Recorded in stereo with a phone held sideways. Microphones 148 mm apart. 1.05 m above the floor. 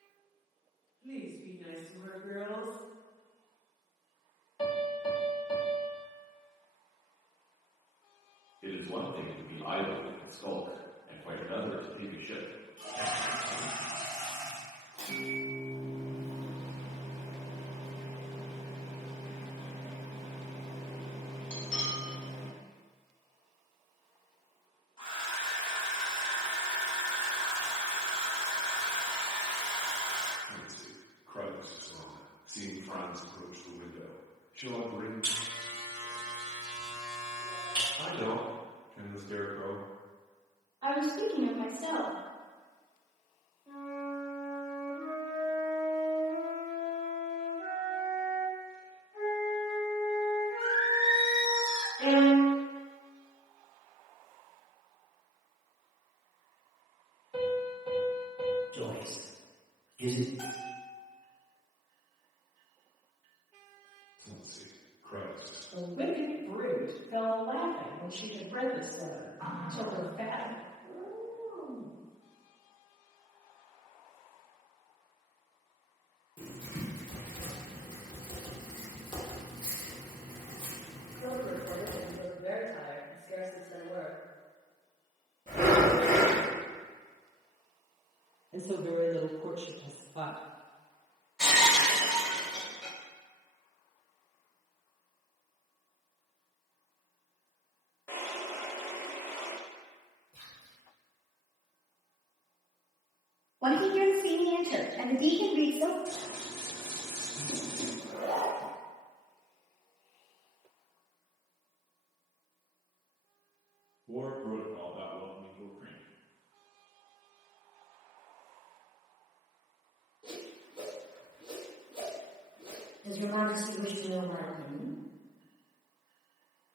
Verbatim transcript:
Please be nice to her, girls. It is one thing to be idle and sulk, and quite another to take a ship. Seeing Franz approach the window. Shall I bring? I don't, and the scarecrow. I was thinking of myself. And Joyce, is it? The wicked brute fell laughing when she had read this letter, till her fat. Clover looked very tired and scarcely said a word. And so very little courtship has fought. One can hear the screaming enter, and the deacon reads them. War protocol about welcoming to Ukraine. Does your Majesty wish to know my opinion?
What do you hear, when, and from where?
1.0 s a woman speaking: 20° right (ahead or behind), 1.2 m
4.6 s a piano: 35° left (ahead or behind), 0.6 m
8.6 s a man speaking: 15° left (ahead or behind), 0.8 m
12.8 s a toilet flushing: 55° right (ahead or behind), 1.2 m
14.9 s a microwave: 45° right (ahead or behind), 0.7 m
21.5 s cutlery clinking: 5° left (ahead or behind), 0.6 m
25.0 s a hair dryer: 35° left (ahead or behind), 0.8 m
30.4 s a man speaking: 30° right (ahead or behind), 0.8 m
35.2 s a buzzer: 30° right (ahead or behind), 1.2 m
38.0 s a man speaking: 45° right (ahead or behind), 0.8 m
40.8 s a woman speaking: 35° right (ahead or behind), 1.0 m
43.7 s a flute: 15° right (ahead or behind), 0.9 m
50.6 s singing: 40° right (ahead or behind), 0.5 m
52.0 s a violin: 35° left (ahead or behind), 0.8 m
57.3 s a piano: 35° right (ahead or behind), 0.7 m
58.7 s a man speaking: 10° right (ahead or behind), 1.3 m
60.4 s a bell: 20° right (ahead or behind), 1.0 m
64.2 s a man speaking: 80° right, 1.3 m
65.7 s a woman speaking: 70° right (ahead or behind), 1.4 m
69.4 s a running tap: 20° right (ahead or behind), 1.1 m
70.8 s a cat meowing: 50° right (ahead or behind), 1.0 m
76.4 s writing: 30° left (ahead or behind), 0.7 m
81.1 s a woman speaking: 45° left (ahead or behind), 0.6 m
85.5 s breathing: 55° right (ahead or behind), 1.1 m
88.5 s a woman speaking: 45° right (ahead or behind), 0.5 m
91.4 s breaking glass: 5° right (ahead or behind), 0.5 m
98.1 s a drawer: 15° left (ahead or behind), 0.5 m
100.3 s whispering: 80° right, 0.9 m
103.6 s a woman speaking: 65° right (ahead or behind), 0.7 m
106.0 s scissors: 15° right (ahead or behind), 0.8 m
108.0 s a zipper: 45° right (ahead or behind), 0.5 m
114.1 s a man speaking: 40° right (ahead or behind), 0.5 m
120.2 s a whoosh: 35° right (ahead or behind), 0.6 m
123.0 s a woman speaking: 60° right (ahead or behind), 1.3 m